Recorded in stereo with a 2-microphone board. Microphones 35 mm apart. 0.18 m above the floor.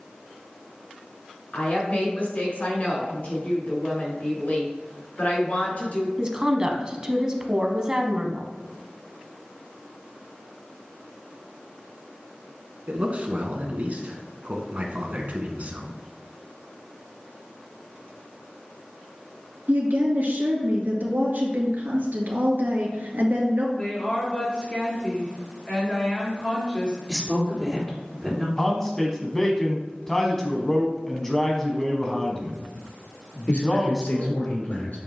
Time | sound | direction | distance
1.5 | a woman speaking | 50° left (ahead or behind) | 2.5 m
6.2 | a woman speaking | 25° right (ahead or behind) | 1.0 m
12.9 | a man speaking | 45° right (ahead or behind) | 1.5 m
19.7 | a woman speaking | 65° right (ahead or behind) | 2.5 m
23.8 | a woman speaking | 25° left (ahead or behind) | 3.5 m
27.1 | a woman speaking | 5° left (ahead or behind) | 3.5 m
28.6 | a man speaking | 10° left (ahead or behind) | 1.0 m
33.5 | a man speaking | 55° left (ahead or behind) | 3.5 m